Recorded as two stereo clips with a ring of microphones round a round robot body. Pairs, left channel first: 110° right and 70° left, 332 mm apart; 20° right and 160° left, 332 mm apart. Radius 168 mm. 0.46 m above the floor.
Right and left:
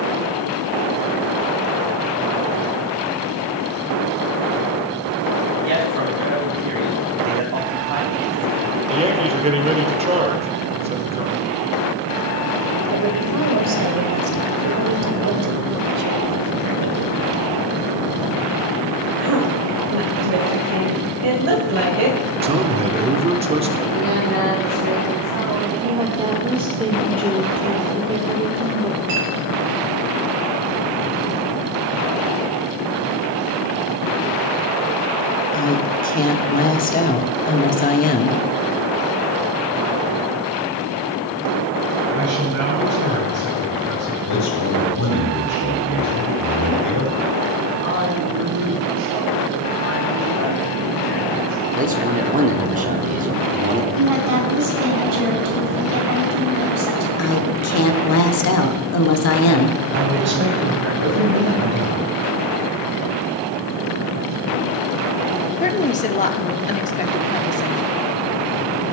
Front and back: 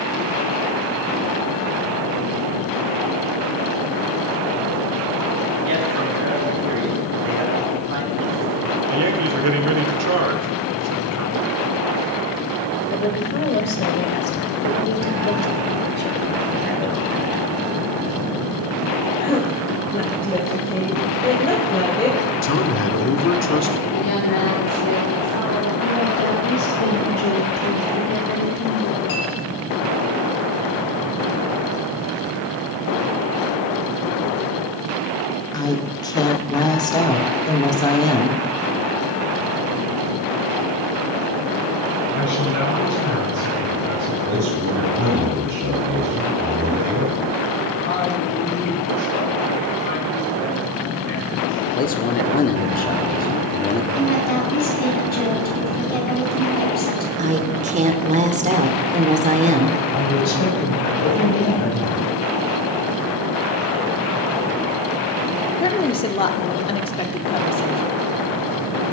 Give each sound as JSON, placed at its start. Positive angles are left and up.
{"t": 5.6, "sound": "a man speaking", "azimuth_deg": 110, "distance_m": 3.5}
{"t": 8.9, "sound": "a man speaking", "azimuth_deg": 135, "distance_m": 1.7}
{"t": 12.9, "sound": "a woman speaking", "azimuth_deg": 35, "distance_m": 1.9}
{"t": 19.2, "sound": "a woman speaking", "azimuth_deg": 55, "distance_m": 1.9}
{"t": 22.4, "sound": "a man speaking", "azimuth_deg": 5, "distance_m": 1.1}
{"t": 23.9, "sound": "a woman speaking", "azimuth_deg": 15, "distance_m": 8.0}
{"t": 25.8, "sound": "a woman speaking", "azimuth_deg": 0, "distance_m": 1.2}
{"t": 29.1, "sound": "a clink", "azimuth_deg": 25, "distance_m": 5.5}
{"t": 35.5, "sound": "a woman speaking", "azimuth_deg": -85, "distance_m": 1.1}
{"t": 42.1, "sound": "a man speaking", "azimuth_deg": 20, "distance_m": 7.0}
{"t": 44.3, "sound": "a man speaking", "azimuth_deg": -155, "distance_m": 6.5}
{"t": 47.8, "sound": "a woman speaking", "azimuth_deg": 10, "distance_m": 7.0}
{"t": 51.8, "sound": "a man speaking", "azimuth_deg": 20, "distance_m": 1.3}
{"t": 54.0, "sound": "a woman speaking", "azimuth_deg": 40, "distance_m": 4.0}
{"t": 57.2, "sound": "a woman speaking", "azimuth_deg": -140, "distance_m": 1.3}
{"t": 59.9, "sound": "a woman speaking", "azimuth_deg": 10, "distance_m": 3.5}
{"t": 65.6, "sound": "a woman speaking", "azimuth_deg": -75, "distance_m": 0.9}